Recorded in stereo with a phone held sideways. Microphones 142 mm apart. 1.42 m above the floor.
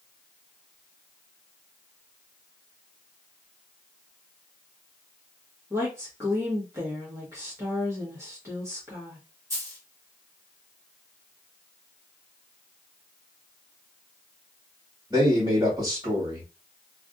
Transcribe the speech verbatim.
Lights gleamed there like stars in a still sky. They made up a story.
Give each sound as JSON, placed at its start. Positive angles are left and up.
{"t": 5.7, "sound": "a woman speaking", "side_deg": -20, "distance_m": 1.3}
{"t": 9.5, "sound": "a dropped coin", "side_deg": -25, "distance_m": 1.5}
{"t": 15.1, "sound": "a man speaking", "side_deg": -35, "distance_m": 2.0}